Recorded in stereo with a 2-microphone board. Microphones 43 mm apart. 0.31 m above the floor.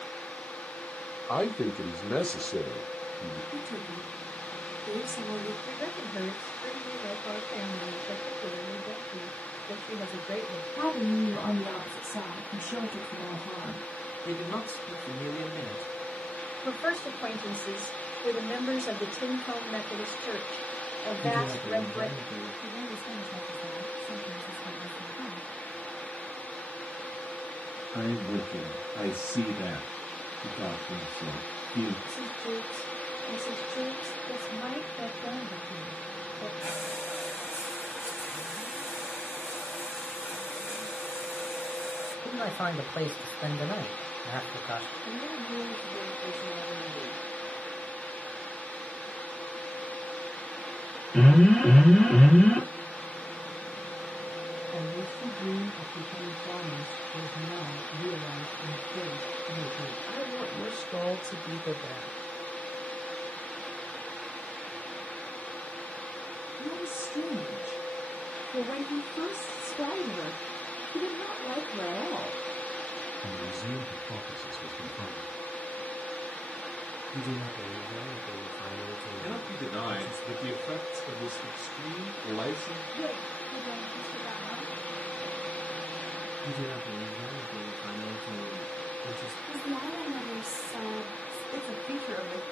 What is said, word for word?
I think it is necessary. It's okay. If someone would preventing her, it's certainly like our family, particularly Becky, but she has a great one. Having you on the opposite side can shelter from all harm. They did not speak for nearly a minute. Her first acquaintances were the members of the Tin Cone Methodist Church, a vast red brick. I am with you. I see that. He thought to himself. You. Missus Jukes. Missus Jukes, this might have done with you. But... Couldn't I find a place to spend the night? After that. And your year's work is never new. And with the dream of becoming farmers was now realized in faith and hope. I want your skull to be the best. That is strange. For when he first spied her, he did not like her at all. And the resumed hypothesis was confirmed. You do not believe that it will finally take. It cannot be denied that the effects of this extreme license. Wait, you don't think about it. You do not believe that it will finally take. His mother never said it's a feature of it.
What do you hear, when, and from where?
1.3 s a man speaking: 25° left (ahead or behind), 1.0 m
3.5 s a woman speaking: 40° right (ahead or behind), 2.5 m
5.7 s a woman speaking: 60° left (ahead or behind), 5 m
10.8 s a woman speaking: 55° left (ahead or behind), 2.5 m
14.2 s a man speaking: 55° left (ahead or behind), 3 m
16.6 s a woman speaking: 30° left (ahead or behind), 1.4 m
21.2 s a man speaking: 70° left (ahead or behind), 5 m
22.6 s a woman speaking: 70° left (ahead or behind), 4.5 m
27.9 s a man speaking: 70° left (ahead or behind), 3.5 m
32.0 s a woman speaking: 10° left (ahead or behind), 1.3 m
36.6 s breathing: 70° left (ahead or behind), 5 m
42.2 s a man speaking: 45° left (ahead or behind), 1.3 m
45.0 s a woman speaking: 55° left (ahead or behind), 5 m
51.1 s an alarm: 15° left (ahead or behind), 5 m
54.7 s a woman speaking: 50° left (ahead or behind), 1.7 m
60.1 s a woman speaking: 20° left (ahead or behind), 1.3 m
66.6 s a woman speaking: 60° left (ahead or behind), 5 m
73.2 s a man speaking: 5° left (ahead or behind), 3 m
77.1 s a man speaking: 70° left (ahead or behind), 4 m
79.2 s a man speaking: 45° left (ahead or behind), 4 m
82.9 s a woman speaking: 70° left (ahead or behind), 4 m
86.4 s a man speaking: 20° left (ahead or behind), 4 m
89.5 s a woman speaking: 15° right (ahead or behind), 2.5 m
91.5 s a woman speaking: 45° right (ahead or behind), 1.8 m